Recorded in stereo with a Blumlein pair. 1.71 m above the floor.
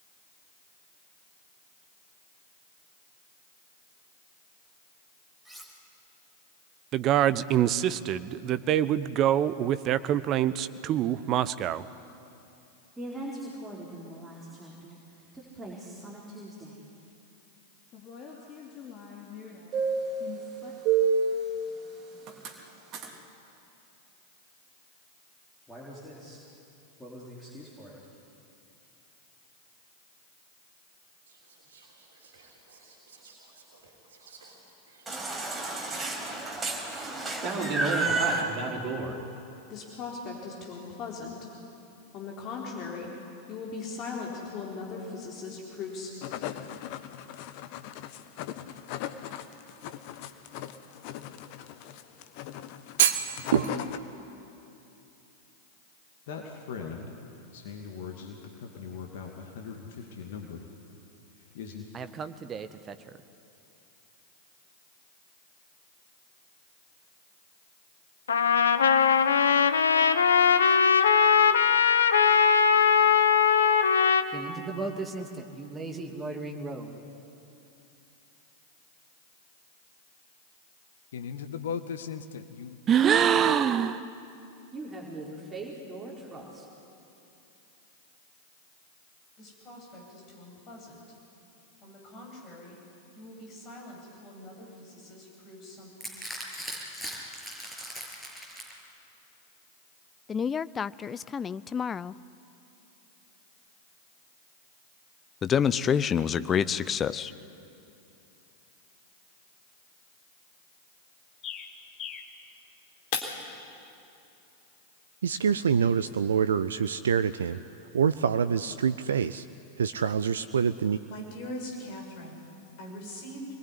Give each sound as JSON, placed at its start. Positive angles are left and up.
{"t": 5.5, "sound": "cutlery clinking", "azimuth_deg": 5, "distance_m": 4.5}
{"t": 6.9, "sound": "a man speaking", "azimuth_deg": -35, "distance_m": 0.9}
{"t": 13.0, "sound": "a woman speaking", "azimuth_deg": -10, "distance_m": 4.5}
{"t": 17.9, "sound": "a woman speaking", "azimuth_deg": 30, "distance_m": 3.5}
{"t": 19.7, "sound": "a chime", "azimuth_deg": -35, "distance_m": 3.5}
{"t": 25.7, "sound": "a man speaking", "azimuth_deg": 5, "distance_m": 4.5}
{"t": 31.3, "sound": "whispering", "azimuth_deg": -60, "distance_m": 3.5}
{"t": 35.1, "sound": "a baby crying", "azimuth_deg": -15, "distance_m": 4.0}
{"t": 37.4, "sound": "a man speaking", "azimuth_deg": -35, "distance_m": 4.5}
{"t": 39.7, "sound": "a woman speaking", "azimuth_deg": 35, "distance_m": 4.0}
{"t": 46.2, "sound": "writing", "azimuth_deg": 45, "distance_m": 1.3}
{"t": 53.0, "sound": "a clunk", "azimuth_deg": -55, "distance_m": 1.3}
{"t": 56.3, "sound": "a man speaking", "azimuth_deg": 55, "distance_m": 2.5}
{"t": 61.9, "sound": "a man speaking", "azimuth_deg": -25, "distance_m": 1.3}
{"t": 68.3, "sound": "a trumpet", "azimuth_deg": 70, "distance_m": 1.1}
{"t": 74.3, "sound": "a man speaking", "azimuth_deg": -15, "distance_m": 3.0}
{"t": 81.1, "sound": "a man speaking", "azimuth_deg": 60, "distance_m": 1.5}
{"t": 82.9, "sound": "a gasp", "azimuth_deg": -25, "distance_m": 0.8}
{"t": 84.7, "sound": "a woman speaking", "azimuth_deg": -15, "distance_m": 4.5}
{"t": 89.4, "sound": "a woman speaking", "azimuth_deg": 30, "distance_m": 9.5}
{"t": 96.0, "sound": "crushing", "azimuth_deg": 0, "distance_m": 6.0}
{"t": 100.3, "sound": "a woman speaking", "azimuth_deg": 20, "distance_m": 0.6}
{"t": 105.4, "sound": "a man speaking", "azimuth_deg": 25, "distance_m": 0.8}
{"t": 111.4, "sound": "a bird", "azimuth_deg": 30, "distance_m": 1.9}
{"t": 113.1, "sound": "breaking glass", "azimuth_deg": 45, "distance_m": 3.5}
{"t": 115.2, "sound": "a man speaking", "azimuth_deg": -65, "distance_m": 0.6}
{"t": 121.1, "sound": "a woman speaking", "azimuth_deg": 50, "distance_m": 7.5}